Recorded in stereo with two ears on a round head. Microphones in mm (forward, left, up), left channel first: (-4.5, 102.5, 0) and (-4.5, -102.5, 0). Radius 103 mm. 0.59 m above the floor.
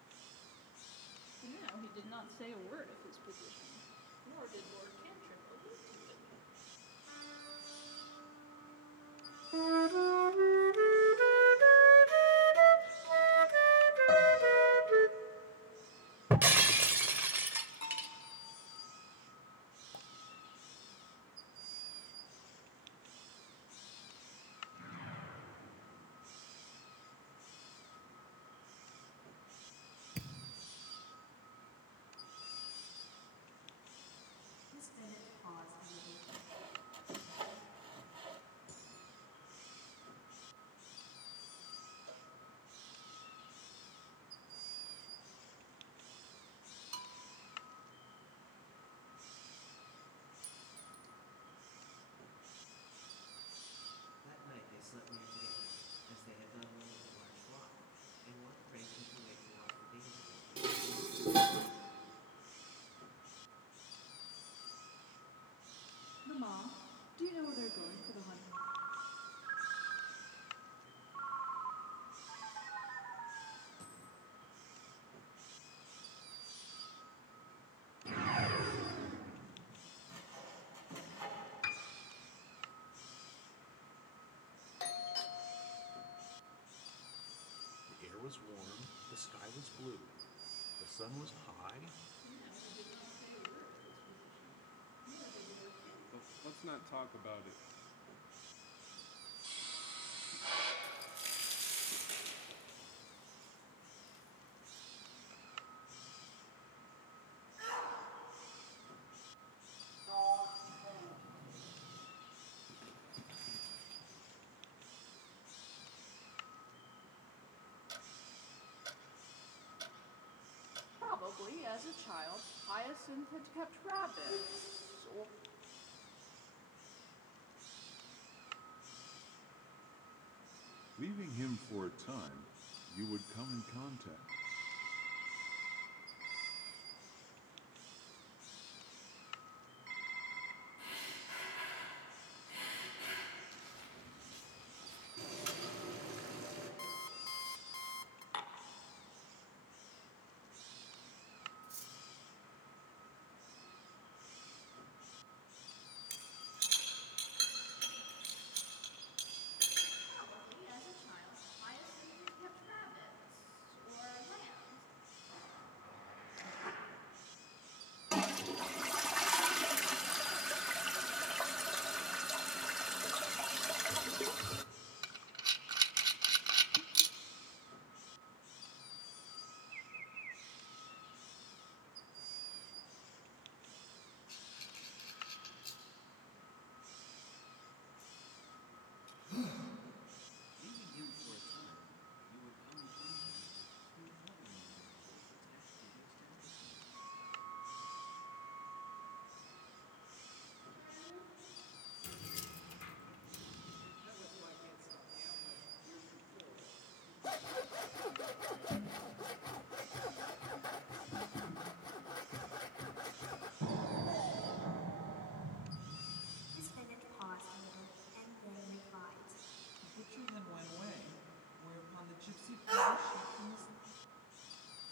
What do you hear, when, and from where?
1.4 s a woman speaking: 30° left (ahead or behind), 1.6 m; by 6.3 s 35° right (ahead or behind), 4.5 m
7.0 s a trumpet: 70° left (ahead or behind), 8.5 m
9.5 s a flute: 45° right (ahead or behind), 0.5 m
14.1 s a piano: 15° left (ahead or behind), 4 m
16.3 s breaking glass: 10° right (ahead or behind), 1.0 m
17.8 s a bell: 25° left (ahead or behind), 10 m
19.9 s a pop: 50° left (ahead or behind), 0.6 m
24.7 s a whoosh: 50° left (ahead or behind), 4 m
30.1 s a thud: centre (ahead or behind), 1.1 m
34.7 s a woman speaking: 65° left (ahead or behind), 6 m
36.3 s sawing: 20° right (ahead or behind), 0.9 m
38.7 s a dropped coin: 25° left (ahead or behind), 7 m
42.1 s a cowbell: 60° right (ahead or behind), 0.8 m
46.9 s a bell: 60° right (ahead or behind), 1.5 m
50.4 s a clink: 45° right (ahead or behind), 2.0 m
54.2 s a man speaking: centre (ahead or behind), 7.5 m
60.6 s dishes clattering: 25° right (ahead or behind), 0.9 m
66.2 s a woman speaking: 50° left (ahead or behind), 1.3 m
68.5 s a ringtone: 80° right, 2.5 m
73.8 s a dropped coin: 35° left (ahead or behind), 10 m
78.0 s a whoosh: 35° right (ahead or behind), 0.8 m
80.1 s sawing: 15° right (ahead or behind), 7 m
81.6 s a piano: 15° left (ahead or behind), 3 m
84.8 s a doorbell: 45° left (ahead or behind), 1.7 m
87.9 s a man speaking: 5° right (ahead or behind), 1.4 m
92.2 s a woman speaking: 70° left (ahead or behind), 10 m
96.1 s a man speaking: 40° left (ahead or behind), 0.7 m
99.4 s a pop: 25° right (ahead or behind), 4.5 m
100.8 s a crack: 25° right (ahead or behind), 7.5 m
107.6 s a shout: 40° right (ahead or behind), 9.5 m
110.1 s a sliding door: 35° right (ahead or behind), 0.8 m
112.7 s crumpling: 10° right (ahead or behind), 5.5 m
117.9 s ticking: 15° right (ahead or behind), 1.1 m
121.0 s a woman speaking: 10° right (ahead or behind), 1.2 m
124.2 s a sneeze: 40° left (ahead or behind), 4 m
131.0 s a man speaking: 10° right (ahead or behind), 0.7 m
134.3 s typing on a keyboard: 55° right (ahead or behind), 3.5 m
140.8 s breathing: 20° left (ahead or behind), 9 m
143.5 s footsteps: 20° left (ahead or behind), 9.5 m; by 145.1 s 25° left (ahead or behind), 11 m
145.2 s boiling: 40° right (ahead or behind), 5 m
146.8 s an alarm clock: 15° left (ahead or behind), 0.8 m
148.3 s dishes clattering: 80° left, 1.7 m
151.6 s cutlery clinking: 30° right (ahead or behind), 2 m
156.1 s a rattle: 45° right (ahead or behind), 6.5 m
160.1 s a woman speaking: 35° left (ahead or behind), 5 m
165.3 s a zipper: 20° left (ahead or behind), 9.5 m
168.1 s a toilet flushing: centre (ahead or behind), 0.6 m
175.0 s breathing: 20° right (ahead or behind), 0.6 m
179.7 s a bird: 45° right (ahead or behind), 1.8 m
184.3 s breathing: 40° left (ahead or behind), 5.5 m
190.6 s a man speaking: 75° left (ahead or behind), 3.5 m
196.9 s a flute: 50° left (ahead or behind), 6.5 m
200.7 s a child speaking: 25° right (ahead or behind), 9.5 m
202.0 s keys jangling: 65° left (ahead or behind), 1.3 m
204.0 s a woman speaking: 35° right (ahead or behind), 7 m
207.2 s scissors: 20° left (ahead or behind), 0.9 m
213.6 s an explosion: 85° right, 1.2 m
216.5 s a woman speaking: 85° left, 5 m
219.8 s a woman speaking: 45° right (ahead or behind), 3.5 m
222.7 s a shout: 20° right (ahead or behind), 2 m